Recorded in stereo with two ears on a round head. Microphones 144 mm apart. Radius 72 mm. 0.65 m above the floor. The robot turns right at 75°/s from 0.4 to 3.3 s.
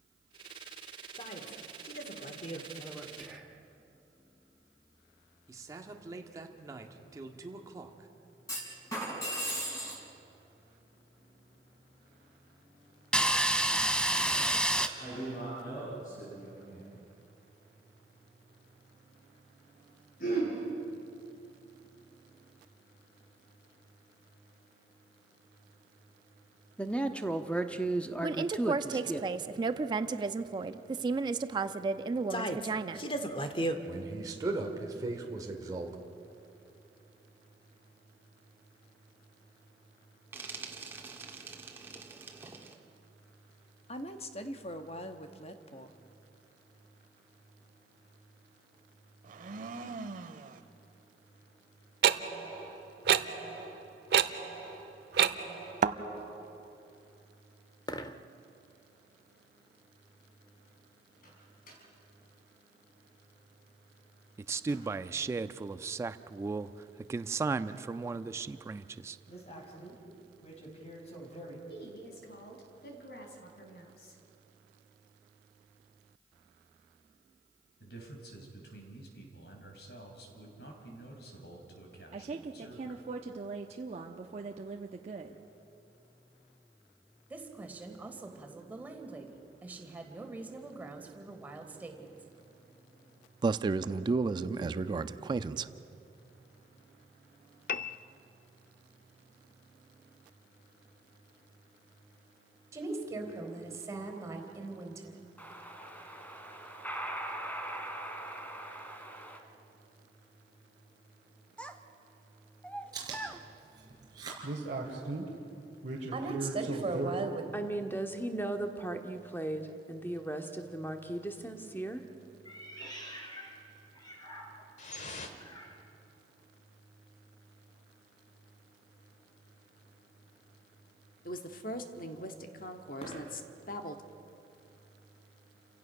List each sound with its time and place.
1.1 s a man speaking: 30° left, 2.5 m; by 3.1 s 175° left, 2.5 m
3.2 s whispering: centre (ahead or behind), 1.4 m; by 3.6 s 5° right (ahead or behind), 1.4 m
5.5 s a man speaking: 20° right (ahead or behind), 1.6 m
8.5 s a clunk: 20° left (ahead or behind), 5.5 m
13.1 s sawing: 5° left (ahead or behind), 0.8 m
15.0 s a man speaking: 55° left (ahead or behind), 6 m
20.2 s throat clearing: 60° left (ahead or behind), 9.5 m
26.8 s a man speaking: 10° left (ahead or behind), 1.0 m
28.2 s a woman speaking: 30° right (ahead or behind), 0.8 m
32.3 s a man speaking: 30° left (ahead or behind), 1.5 m
33.9 s a man speaking: 25° right (ahead or behind), 2 m
40.3 s frying: 15° right (ahead or behind), 1.8 m
43.9 s a woman speaking: 40° left (ahead or behind), 1.1 m
49.2 s a blender: 55° right (ahead or behind), 1.2 m
52.0 s ticking: 70° right (ahead or behind), 1.0 m
55.8 s a thud: 50° right (ahead or behind), 0.9 m
57.9 s a dropped coin: 25° left (ahead or behind), 0.8 m
61.2 s a microwave: 55° left (ahead or behind), 5 m
64.4 s a man speaking: 15° right (ahead or behind), 0.6 m
69.3 s a man speaking: 40° left (ahead or behind), 5 m
71.7 s a woman speaking: 70° left (ahead or behind), 4.5 m
77.8 s a man speaking: 70° left (ahead or behind), 4 m
82.1 s a woman speaking: 40° right (ahead or behind), 1.0 m
87.3 s a woman speaking: 10° right (ahead or behind), 2.5 m
93.4 s a man speaking: 25° right (ahead or behind), 0.6 m
97.7 s a piano: 55° left (ahead or behind), 0.5 m
102.7 s a woman speaking: 20° right (ahead or behind), 3 m
105.4 s an explosion: 10° left (ahead or behind), 1.8 m
111.6 s a child speaking: 10° left (ahead or behind), 1.0 m
112.9 s chewing: 25° right (ahead or behind), 4.5 m
114.4 s a man speaking: 50° right (ahead or behind), 2.5 m
116.1 s a woman speaking: 35° right (ahead or behind), 2.5 m
117.5 s a woman speaking: 15° left (ahead or behind), 1.4 m
122.5 s a cat meowing: 25° left (ahead or behind), 3 m
124.8 s dripping: 45° left (ahead or behind), 1.7 m
131.2 s a woman speaking: 55° left (ahead or behind), 1.4 m
133.0 s a dropped coin: 35° left (ahead or behind), 2.5 m